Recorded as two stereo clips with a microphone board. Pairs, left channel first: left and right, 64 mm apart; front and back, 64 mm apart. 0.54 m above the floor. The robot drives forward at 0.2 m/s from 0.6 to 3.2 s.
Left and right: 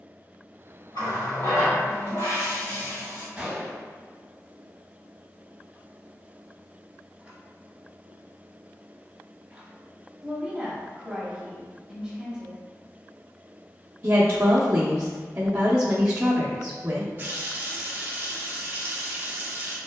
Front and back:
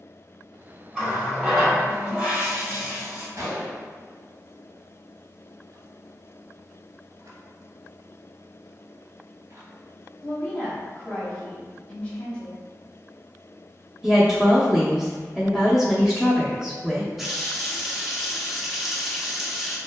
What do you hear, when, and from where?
0.9 s a running tap: 90° left, 1.9 m; by 3.3 s 105° left, 2 m
3.4 s a gunshot: 165° right, 1.3 m
10.2 s a woman speaking: 40° right, 1.0 m
14.0 s a woman speaking: 110° right, 0.7 m
17.2 s a running tap: 95° right, 0.6 m